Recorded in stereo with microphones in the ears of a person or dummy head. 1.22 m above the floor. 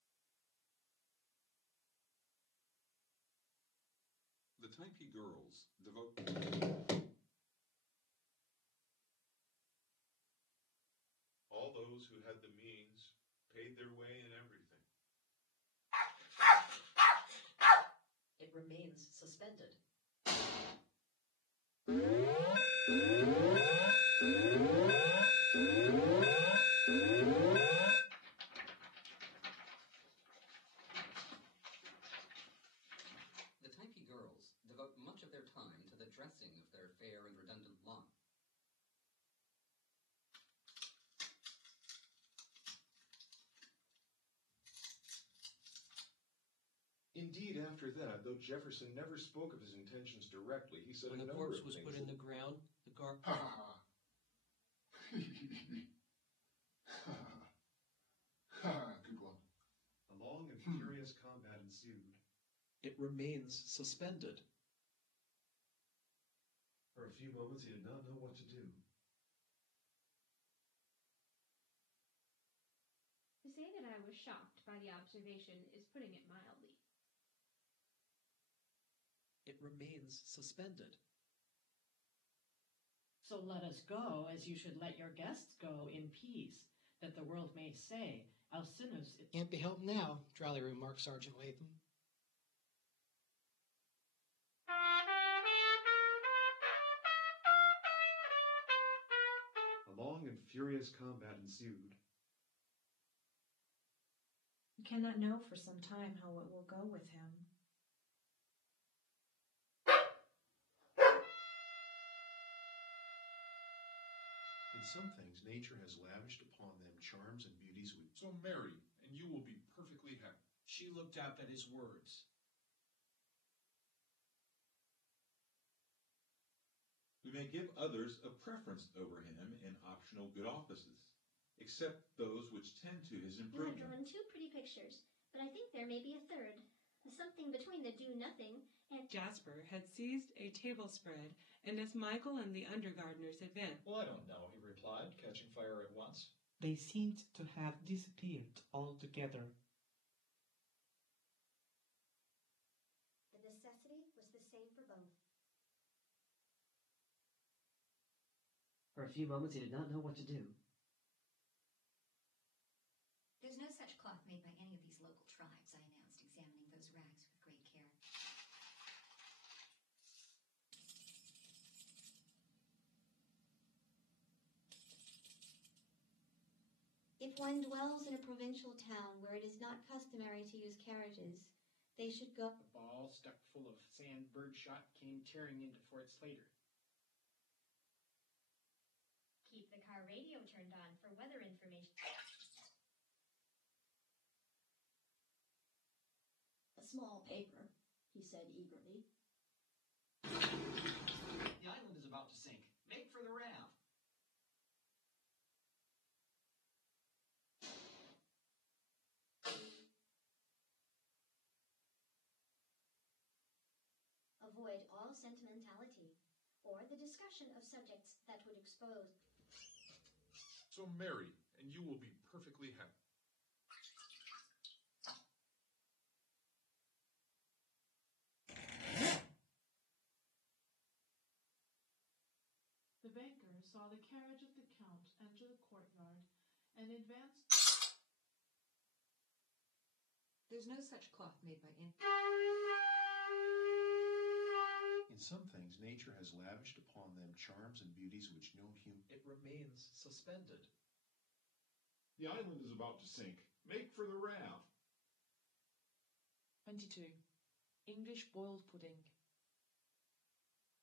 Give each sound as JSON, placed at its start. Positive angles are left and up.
{"t": 4.6, "sound": "a man speaking", "side_deg": 25, "distance_m": 1.1}
{"t": 6.2, "sound": "tapping", "side_deg": 15, "distance_m": 1.5}
{"t": 11.5, "sound": "a man speaking", "side_deg": 60, "distance_m": 2.0}
{"t": 15.9, "sound": "a dog barking", "side_deg": 50, "distance_m": 1.6}
{"t": 18.4, "sound": "a man speaking", "side_deg": 85, "distance_m": 4.0}
{"t": 20.3, "sound": "a gunshot", "side_deg": 70, "distance_m": 2.5}
{"t": 21.9, "sound": "an alarm", "side_deg": 65, "distance_m": 1.4}
{"t": 28.1, "sound": "a rattle", "side_deg": 75, "distance_m": 3.0}
{"t": 33.6, "sound": "a man speaking", "side_deg": 40, "distance_m": 1.6}
{"t": 40.3, "sound": "a crack", "side_deg": 60, "distance_m": 2.0}
{"t": 47.1, "sound": "a man speaking", "side_deg": 25, "distance_m": 1.3}
{"t": 51.1, "sound": "a man speaking", "side_deg": 80, "distance_m": 0.7}
{"t": 53.2, "sound": "laughter", "side_deg": 85, "distance_m": 3.0}
{"t": 60.1, "sound": "a man speaking", "side_deg": 75, "distance_m": 4.0}
{"t": 62.8, "sound": "a man speaking", "side_deg": 50, "distance_m": 1.1}
{"t": 67.0, "sound": "a man speaking", "side_deg": 75, "distance_m": 3.0}
{"t": 73.4, "sound": "a woman speaking", "side_deg": 45, "distance_m": 0.7}
{"t": 79.5, "sound": "a man speaking", "side_deg": 50, "distance_m": 0.7}
{"t": 83.2, "sound": "a woman speaking", "side_deg": 30, "distance_m": 1.4}
{"t": 89.3, "sound": "a man speaking", "side_deg": 40, "distance_m": 0.6}
{"t": 94.7, "sound": "a trumpet", "side_deg": 60, "distance_m": 1.7}
{"t": 99.9, "sound": "a man speaking", "side_deg": -5, "distance_m": 0.7}
{"t": 104.8, "sound": "a woman speaking", "side_deg": 45, "distance_m": 1.3}
{"t": 109.9, "sound": "a dog barking", "side_deg": 60, "distance_m": 1.4}
{"t": 111.2, "sound": "a trumpet", "side_deg": 70, "distance_m": 2.5}
{"t": 114.7, "sound": "a man speaking", "side_deg": 65, "distance_m": 1.4}
{"t": 118.2, "sound": "a man speaking", "side_deg": 75, "distance_m": 2.5}
{"t": 120.7, "sound": "a woman speaking", "side_deg": 60, "distance_m": 3.0}
{"t": 127.2, "sound": "a man speaking", "side_deg": 60, "distance_m": 1.4}
{"t": 133.5, "sound": "a woman speaking", "side_deg": 75, "distance_m": 2.0}
{"t": 139.1, "sound": "a woman speaking", "side_deg": 60, "distance_m": 1.2}
{"t": 143.8, "sound": "a man speaking", "side_deg": 65, "distance_m": 3.5}
{"t": 146.6, "sound": "a man speaking", "side_deg": -35, "distance_m": 0.7}
{"t": 153.3, "sound": "a woman speaking", "side_deg": 85, "distance_m": 2.5}
{"t": 159.0, "sound": "a man speaking", "side_deg": 0, "distance_m": 0.8}
{"t": 163.4, "sound": "a woman speaking", "side_deg": 70, "distance_m": 2.5}
{"t": 168.0, "sound": "a dropped coin", "side_deg": 60, "distance_m": 3.0}
{"t": 170.7, "sound": "keys jangling", "side_deg": -45, "distance_m": 0.8}
{"t": 177.2, "sound": "a woman speaking", "side_deg": 40, "distance_m": 1.5}
{"t": 182.6, "sound": "a man speaking", "side_deg": 35, "distance_m": 1.2}
{"t": 189.4, "sound": "a woman speaking", "side_deg": 70, "distance_m": 2.5}
{"t": 192.0, "sound": "a splash", "side_deg": 75, "distance_m": 3.0}
{"t": 196.8, "sound": "a woman speaking", "side_deg": 25, "distance_m": 0.7}
{"t": 200.2, "sound": "chewing", "side_deg": 10, "distance_m": 0.9}
{"t": 201.6, "sound": "a man speaking", "side_deg": 70, "distance_m": 3.0}
{"t": 207.6, "sound": "a gunshot", "side_deg": 65, "distance_m": 4.0}
{"t": 209.4, "sound": "a snare drum", "side_deg": 80, "distance_m": 3.5}
{"t": 214.4, "sound": "a woman speaking", "side_deg": 80, "distance_m": 2.0}
{"t": 219.2, "sound": "a squeak", "side_deg": 60, "distance_m": 3.5}
{"t": 220.7, "sound": "a man speaking", "side_deg": 0, "distance_m": 1.0}
{"t": 223.7, "sound": "dripping", "side_deg": 75, "distance_m": 3.0}
{"t": 228.5, "sound": "a zipper", "side_deg": 60, "distance_m": 3.5}
{"t": 233.0, "sound": "a woman speaking", "side_deg": 75, "distance_m": 1.7}
{"t": 237.5, "sound": "breaking glass", "side_deg": 75, "distance_m": 3.5}
{"t": 240.5, "sound": "a woman speaking", "side_deg": -20, "distance_m": 0.6}
{"t": 242.0, "sound": "a flute", "side_deg": 45, "distance_m": 1.5}
{"t": 245.1, "sound": "a man speaking", "side_deg": 15, "distance_m": 1.2}
{"t": 249.1, "sound": "a man speaking", "side_deg": 60, "distance_m": 2.0}
{"t": 252.2, "sound": "a man speaking", "side_deg": 65, "distance_m": 1.0}
{"t": 256.7, "sound": "a woman speaking", "side_deg": 10, "distance_m": 0.6}